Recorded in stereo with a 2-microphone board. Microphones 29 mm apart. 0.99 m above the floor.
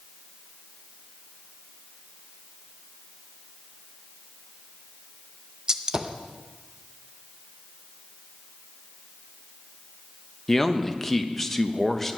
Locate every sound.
5.7 s a gunshot: 25° right (ahead or behind), 0.6 m
10.5 s a man speaking: 15° left (ahead or behind), 0.8 m